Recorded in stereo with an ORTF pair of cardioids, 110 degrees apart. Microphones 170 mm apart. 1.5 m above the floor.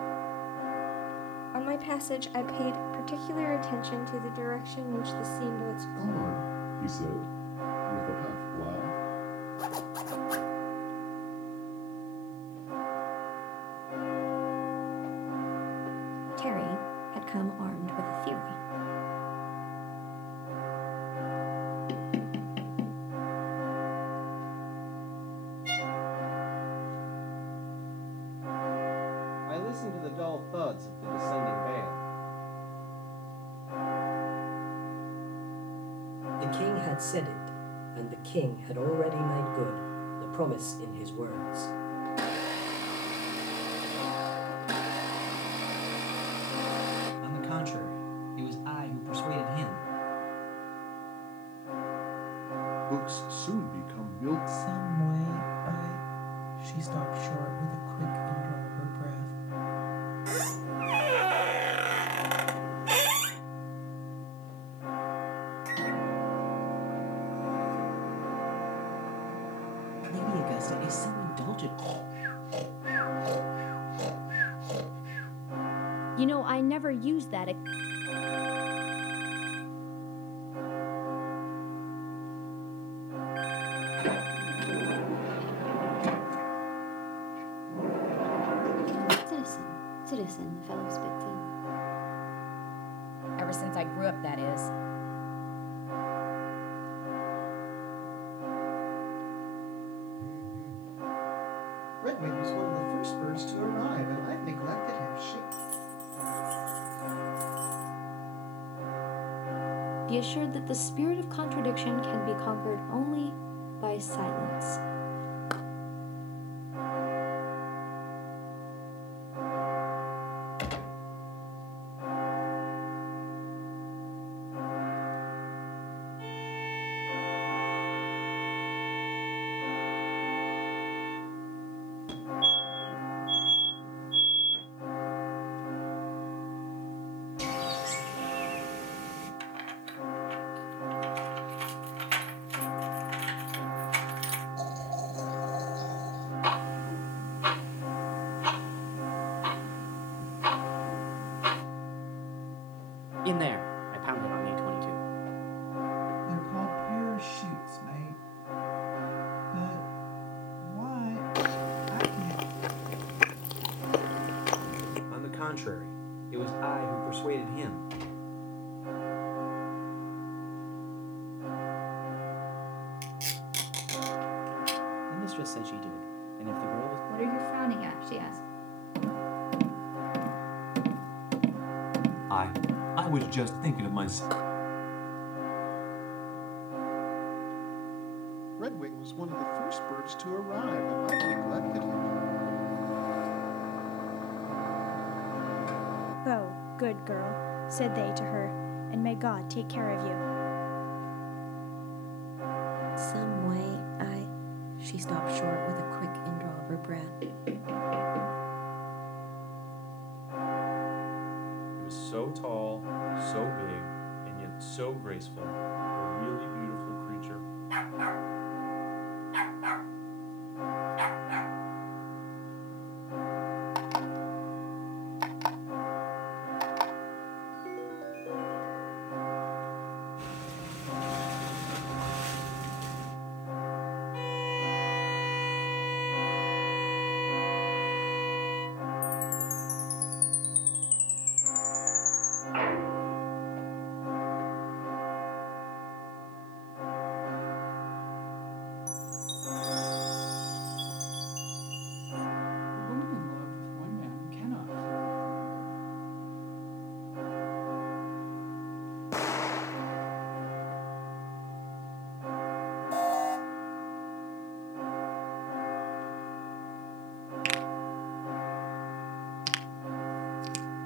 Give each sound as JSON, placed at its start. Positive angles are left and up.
{"t": 1.5, "sound": "a woman speaking", "azimuth_deg": 40, "distance_m": 1.3}
{"t": 6.0, "sound": "a man speaking", "azimuth_deg": -15, "distance_m": 3.5}
{"t": 9.6, "sound": "a zipper", "azimuth_deg": 20, "distance_m": 1.3}
{"t": 16.4, "sound": "a woman speaking", "azimuth_deg": -35, "distance_m": 1.2}
{"t": 21.9, "sound": "knocking", "azimuth_deg": 50, "distance_m": 1.3}
{"t": 25.6, "sound": "a violin", "azimuth_deg": -50, "distance_m": 4.0}
{"t": 29.5, "sound": "a man speaking", "azimuth_deg": -5, "distance_m": 2.0}
{"t": 36.4, "sound": "a man speaking", "azimuth_deg": -30, "distance_m": 5.5}
{"t": 42.0, "sound": "a blender", "azimuth_deg": -20, "distance_m": 3.0}
{"t": 47.2, "sound": "a man speaking", "azimuth_deg": -35, "distance_m": 6.5}
{"t": 52.9, "sound": "a man speaking", "azimuth_deg": -10, "distance_m": 1.7}
{"t": 54.5, "sound": "a woman speaking", "azimuth_deg": 0, "distance_m": 5.0}
{"t": 60.3, "sound": "a squeak", "azimuth_deg": -45, "distance_m": 1.9}
{"t": 65.7, "sound": "a microwave", "azimuth_deg": -45, "distance_m": 4.5}
{"t": 70.1, "sound": "a woman speaking", "azimuth_deg": -55, "distance_m": 5.5}
{"t": 71.8, "sound": "snoring", "azimuth_deg": -40, "distance_m": 6.5}
{"t": 76.2, "sound": "a woman speaking", "azimuth_deg": 45, "distance_m": 0.5}
{"t": 77.7, "sound": "a phone ringing", "azimuth_deg": -50, "distance_m": 6.5}
{"t": 84.0, "sound": "a sliding door", "azimuth_deg": -55, "distance_m": 5.0}
{"t": 89.3, "sound": "a woman speaking", "azimuth_deg": 5, "distance_m": 1.6}
{"t": 93.4, "sound": "a woman speaking", "azimuth_deg": 55, "distance_m": 1.1}
{"t": 100.2, "sound": "a phone buzzing", "azimuth_deg": -60, "distance_m": 0.9}
{"t": 102.0, "sound": "a man speaking", "azimuth_deg": -60, "distance_m": 3.5}
{"t": 105.5, "sound": "keys jangling", "azimuth_deg": -55, "distance_m": 3.5}
{"t": 110.1, "sound": "a woman speaking", "azimuth_deg": 35, "distance_m": 1.0}
{"t": 115.5, "sound": "a clap", "azimuth_deg": 0, "distance_m": 1.2}
{"t": 120.6, "sound": "a gunshot", "azimuth_deg": 35, "distance_m": 1.4}
{"t": 126.2, "sound": "a violin", "azimuth_deg": -35, "distance_m": 5.0}
{"t": 132.1, "sound": "a fire alarm", "azimuth_deg": -10, "distance_m": 3.0}
{"t": 137.4, "sound": "a bird", "azimuth_deg": -40, "distance_m": 6.5}
{"t": 139.4, "sound": "keys jangling", "azimuth_deg": -35, "distance_m": 1.6}
{"t": 144.6, "sound": "boiling", "azimuth_deg": -65, "distance_m": 5.0}
{"t": 146.4, "sound": "ticking", "azimuth_deg": -15, "distance_m": 2.5}
{"t": 153.2, "sound": "a man speaking", "azimuth_deg": -25, "distance_m": 1.1}
{"t": 156.3, "sound": "a woman speaking", "azimuth_deg": -45, "distance_m": 7.5}
{"t": 161.3, "sound": "chewing", "azimuth_deg": 50, "distance_m": 0.8}
{"t": 165.1, "sound": "a man speaking", "azimuth_deg": 10, "distance_m": 2.0}
{"t": 167.9, "sound": "a gunshot", "azimuth_deg": -35, "distance_m": 6.0}
{"t": 173.0, "sound": "tape being pulled", "azimuth_deg": -60, "distance_m": 3.5}
{"t": 175.1, "sound": "a man speaking", "azimuth_deg": -45, "distance_m": 1.3}
{"t": 177.1, "sound": "a woman speaking", "azimuth_deg": -55, "distance_m": 3.0}
{"t": 178.9, "sound": "a rattle", "azimuth_deg": -50, "distance_m": 0.6}
{"t": 182.3, "sound": "a man speaking", "azimuth_deg": 15, "distance_m": 3.0}
{"t": 184.3, "sound": "a clap", "azimuth_deg": -30, "distance_m": 4.5}
{"t": 188.6, "sound": "a man speaking", "azimuth_deg": 5, "distance_m": 1.4}
{"t": 191.1, "sound": "a microwave", "azimuth_deg": 30, "distance_m": 0.8}
{"t": 196.2, "sound": "a woman speaking", "azimuth_deg": 70, "distance_m": 0.6}
{"t": 203.0, "sound": "a woman speaking", "azimuth_deg": -70, "distance_m": 0.9}
{"t": 207.2, "sound": "knocking", "azimuth_deg": -65, "distance_m": 3.5}
{"t": 211.8, "sound": "a man speaking", "azimuth_deg": 0, "distance_m": 3.0}
{"t": 217.7, "sound": "a dog barking", "azimuth_deg": -45, "distance_m": 4.5}
{"t": 223.8, "sound": "an alarm clock", "azimuth_deg": -25, "distance_m": 1.8}
{"t": 227.5, "sound": "a ringtone", "azimuth_deg": -5, "distance_m": 3.5}
{"t": 230.2, "sound": "breathing", "azimuth_deg": -45, "distance_m": 3.5}
{"t": 234.1, "sound": "a violin", "azimuth_deg": -5, "distance_m": 4.0}
{"t": 239.0, "sound": "a chime", "azimuth_deg": 40, "distance_m": 1.3}
{"t": 242.5, "sound": "a clunk", "azimuth_deg": -55, "distance_m": 2.5}
{"t": 248.9, "sound": "a chime", "azimuth_deg": -5, "distance_m": 1.0}
{"t": 252.8, "sound": "a woman speaking", "azimuth_deg": -40, "distance_m": 3.0}
{"t": 259.1, "sound": "an explosion", "azimuth_deg": 15, "distance_m": 0.5}
{"t": 262.9, "sound": "an alarm", "azimuth_deg": 10, "distance_m": 3.0}
{"t": 267.4, "sound": "a pop", "azimuth_deg": -50, "distance_m": 0.8}